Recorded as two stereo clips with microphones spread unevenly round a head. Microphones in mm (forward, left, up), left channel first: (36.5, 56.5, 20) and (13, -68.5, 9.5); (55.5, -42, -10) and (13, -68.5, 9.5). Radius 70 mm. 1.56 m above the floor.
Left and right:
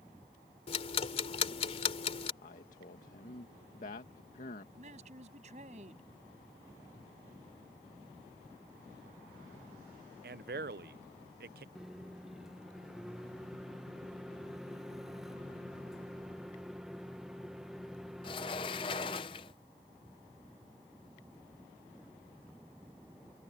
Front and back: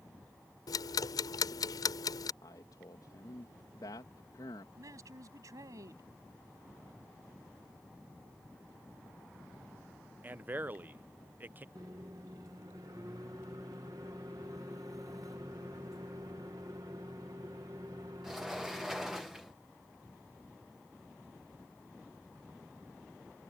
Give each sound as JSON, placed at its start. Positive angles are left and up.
{"t": 0.7, "sound": "ticking", "azimuth_deg": 40}
{"t": 2.4, "sound": "a man speaking", "azimuth_deg": 55}
{"t": 4.8, "sound": "a man speaking", "azimuth_deg": -150}
{"t": 10.2, "sound": "a man speaking", "azimuth_deg": -115}
{"t": 11.8, "sound": "a microwave", "azimuth_deg": 170}
{"t": 18.2, "sound": "a sliding door", "azimuth_deg": 135}